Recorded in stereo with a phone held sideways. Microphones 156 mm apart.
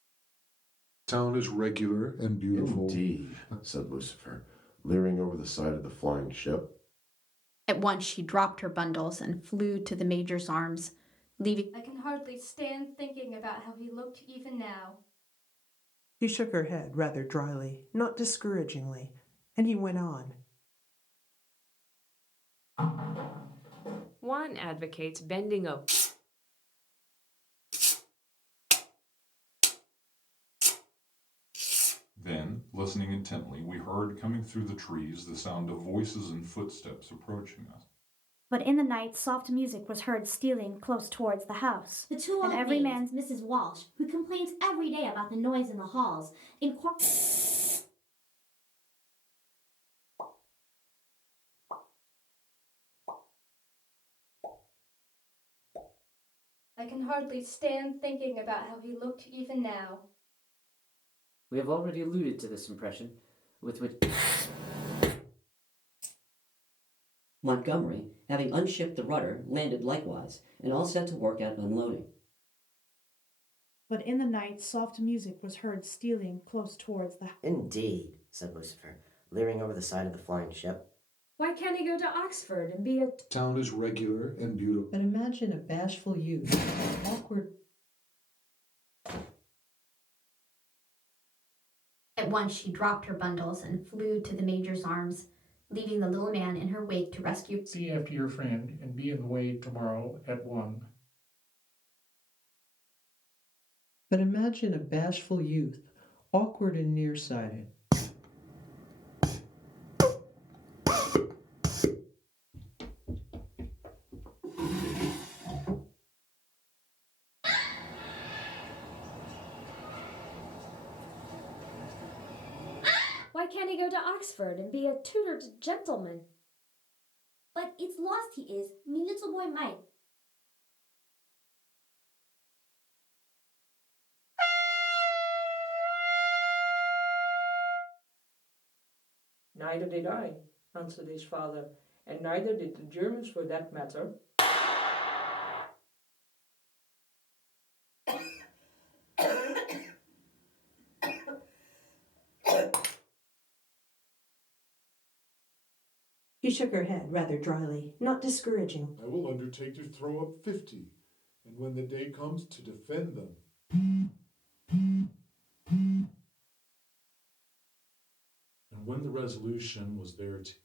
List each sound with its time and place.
1.1 s a man speaking: 20° right (ahead or behind), 1.2 m; by 3.5 s 60° left (ahead or behind), 1.2 m
2.5 s a man speaking: 10° left (ahead or behind), 1.0 m
7.7 s a woman speaking: 5° left (ahead or behind), 0.6 m
11.7 s a woman speaking: 25° left (ahead or behind), 1.7 m
16.2 s a woman speaking: 15° left (ahead or behind), 0.6 m
22.8 s a running tap: 35° left (ahead or behind), 1.0 m
24.2 s a woman speaking: centre (ahead or behind), 0.6 m
25.9 s tearing paper: 50° right (ahead or behind), 1.2 m
32.2 s a man speaking: 25° left (ahead or behind), 1.8 m
38.5 s a woman speaking: 10° right (ahead or behind), 0.6 m
42.1 s a woman speaking: 45° right (ahead or behind), 2 m
47.0 s a hiss: 40° right (ahead or behind), 2 m
50.2 s a pop: 55° left (ahead or behind), 1.1 m
56.8 s a woman speaking: 25° right (ahead or behind), 2.5 m
61.5 s a man speaking: 15° left (ahead or behind), 1.3 m
64.0 s writing: 30° right (ahead or behind), 1.1 m
66.0 s keys jangling: 60° left (ahead or behind), 1.1 m
67.4 s a man speaking: 45° right (ahead or behind), 1.9 m
73.9 s a woman speaking: 60° left (ahead or behind), 0.7 m
77.4 s a man speaking: 15° right (ahead or behind), 1.1 m
81.4 s a woman speaking: 80° left, 1.1 m
83.3 s a man speaking: 45° left (ahead or behind), 1.2 m
84.9 s a woman speaking: 55° left (ahead or behind), 1.3 m
86.4 s an explosion: 80° left, 0.7 m
89.0 s a gunshot: 10° right (ahead or behind), 1.2 m
92.2 s a woman speaking: 5° right (ahead or behind), 2.5 m
97.7 s a man speaking: 25° left (ahead or behind), 1.5 m
104.1 s a woman speaking: 65° left (ahead or behind), 0.8 m
107.9 s a pop: 25° right (ahead or behind), 0.6 m
112.5 s running footsteps: 45° left (ahead or behind), 1.5 m; by 114.3 s 5° left (ahead or behind), 1.4 m
114.4 s a drawer: 5° right (ahead or behind), 2 m
117.4 s a bird: 30° right (ahead or behind), 1.9 m
123.3 s a woman speaking: 35° left (ahead or behind), 0.5 m
127.5 s a woman speaking: 30° right (ahead or behind), 2 m
134.4 s a trumpet: 20° right (ahead or behind), 2.5 m
139.6 s a woman speaking: 20° right (ahead or behind), 1.6 m
144.4 s a clap: 40° left (ahead or behind), 0.8 m
148.1 s a cough: 65° left (ahead or behind), 1.9 m
152.7 s breaking glass: 75° left (ahead or behind), 0.7 m
156.4 s a woman speaking: 40° left (ahead or behind), 1.2 m
159.0 s a man speaking: 35° left (ahead or behind), 1.4 m
163.7 s a phone buzzing: 60° left (ahead or behind), 1.6 m
168.7 s a man speaking: 40° right (ahead or behind), 2.5 m